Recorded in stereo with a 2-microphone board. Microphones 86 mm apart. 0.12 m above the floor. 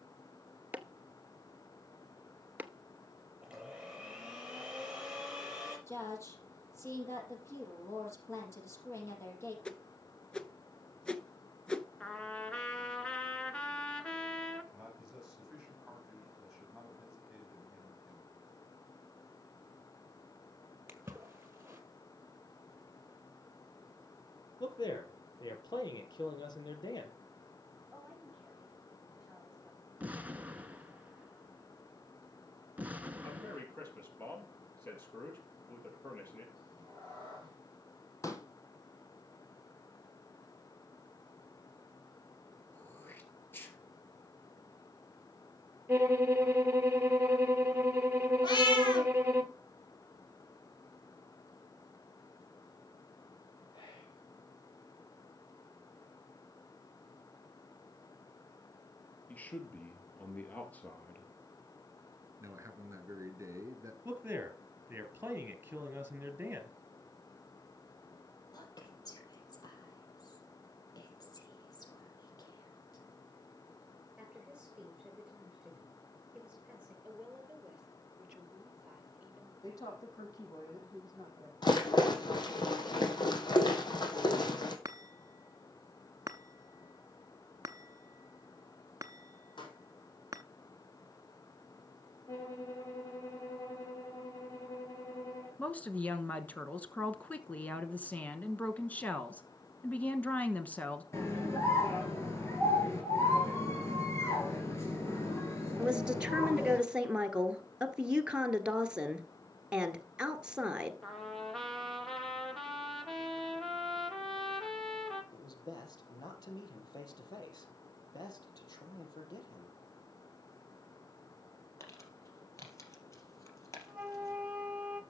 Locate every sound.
0.7 s chopping: 20° right (ahead or behind), 0.7 m
3.4 s a blender: 10° right (ahead or behind), 7.5 m
5.9 s a woman speaking: 30° left (ahead or behind), 4.5 m
9.7 s a whoosh: 10° left (ahead or behind), 0.9 m
12.0 s a trumpet: 10° left (ahead or behind), 1.6 m
14.7 s a man speaking: 5° right (ahead or behind), 6 m
20.9 s a splash: 30° right (ahead or behind), 1.4 m
24.6 s a man speaking: 55° left (ahead or behind), 2.5 m
27.9 s a woman speaking: centre (ahead or behind), 7.5 m
30.0 s an explosion: 20° right (ahead or behind), 0.9 m
33.2 s a man speaking: 25° left (ahead or behind), 3.5 m
36.5 s a cat meowing: 35° left (ahead or behind), 4.5 m
38.2 s a pop: 40° left (ahead or behind), 1.3 m
42.7 s throat clearing: 25° left (ahead or behind), 2.5 m
45.9 s a violin: 25° right (ahead or behind), 1.6 m
48.4 s a cat meowing: 60° left (ahead or behind), 2 m
53.7 s whispering: 65° left (ahead or behind), 2.5 m
59.3 s a man speaking: 20° left (ahead or behind), 1.9 m
62.4 s a man speaking: 35° right (ahead or behind), 1.7 m
64.0 s a man speaking: 20° right (ahead or behind), 2.5 m
68.5 s whispering: 50° left (ahead or behind), 4.5 m
74.2 s a woman speaking: 10° right (ahead or behind), 7.5 m
77.0 s a woman speaking: 10° right (ahead or behind), 2.5 m
79.6 s a woman speaking: 45° left (ahead or behind), 6 m
81.6 s a rattle: 55° left (ahead or behind), 2 m
84.8 s a chime: 40° right (ahead or behind), 0.8 m
89.6 s a pop: 65° left (ahead or behind), 3 m
92.3 s a violin: 40° left (ahead or behind), 5 m
95.6 s a woman speaking: 20° left (ahead or behind), 1.0 m
101.1 s a scream: 35° left (ahead or behind), 3 m
105.8 s a woman speaking: 10° right (ahead or behind), 1.6 m
111.0 s a trumpet: 5° left (ahead or behind), 1.5 m
115.3 s a man speaking: 55° left (ahead or behind), 3 m
121.8 s crumpling: 35° left (ahead or behind), 3.5 m
123.9 s a flute: 20° right (ahead or behind), 1.5 m